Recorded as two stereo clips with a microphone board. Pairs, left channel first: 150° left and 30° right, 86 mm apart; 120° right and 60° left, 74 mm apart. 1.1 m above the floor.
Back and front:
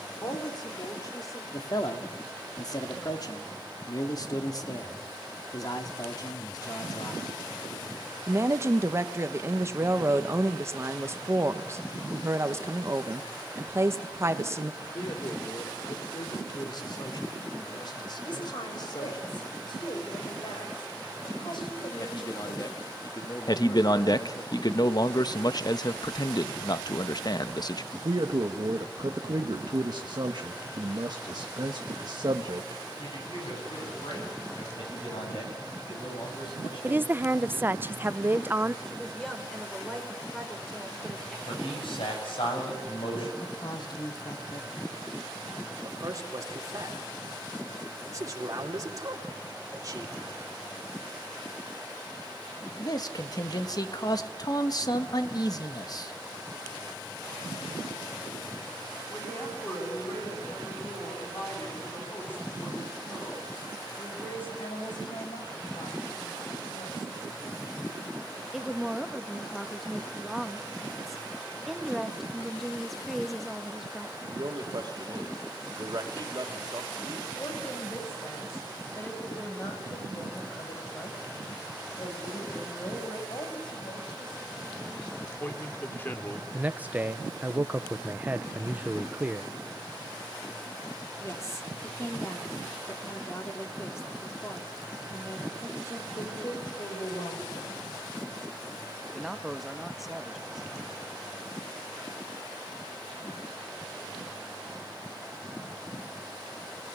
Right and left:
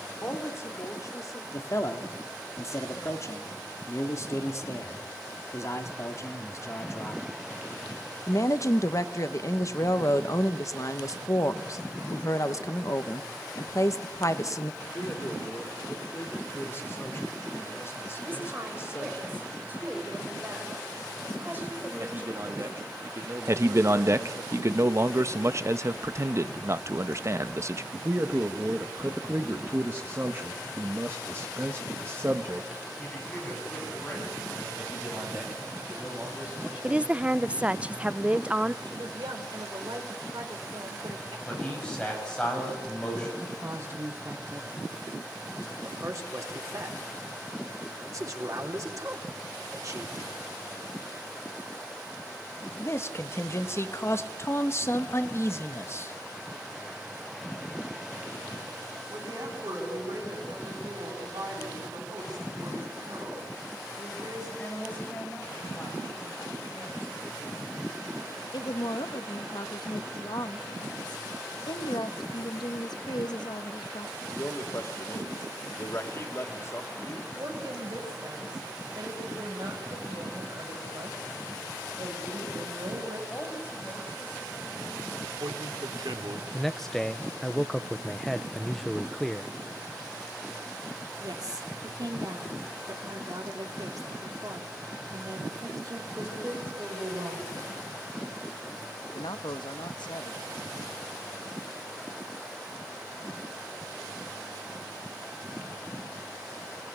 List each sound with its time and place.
0.2 s a woman speaking: straight behind, 3.5 m; by 1.4 s 160° right, 3.5 m
1.5 s a man speaking: 170° right, 2.5 m
8.3 s a woman speaking: 85° right, 1.2 m
14.8 s a man speaking: 175° right, 3.5 m
18.2 s a woman speaking: 125° left, 5.5 m
22.0 s a man speaking: 105° left, 1.6 m
23.5 s a man speaking: 110° left, 1.0 m
27.9 s a man speaking: straight ahead, 1.2 m
33.0 s a man speaking: 160° left, 9.5 m
34.8 s a man speaking: 130° left, 8 m
36.8 s a woman speaking: 5° left, 0.6 m
38.9 s a woman speaking: 65° left, 4.5 m
41.5 s a man speaking: 160° left, 8 m
43.4 s a woman speaking: 115° left, 1.9 m
45.8 s a man speaking: 20° left, 4 m
52.8 s a man speaking: 170° right, 1.7 m
59.1 s a woman speaking: 90° left, 8.5 m
64.6 s a woman speaking: 170° left, 7 m
68.5 s a woman speaking: 120° right, 1.7 m
74.3 s a man speaking: 70° right, 2.5 m
77.4 s a woman speaking: 90° left, 6 m
83.3 s a woman speaking: straight behind, 6 m
85.2 s a man speaking: 85° left, 3 m
86.5 s a man speaking: 45° right, 0.6 m
91.2 s a woman speaking: 95° left, 3 m
96.1 s a woman speaking: 120° left, 6 m
99.1 s a man speaking: 120° right, 1.1 m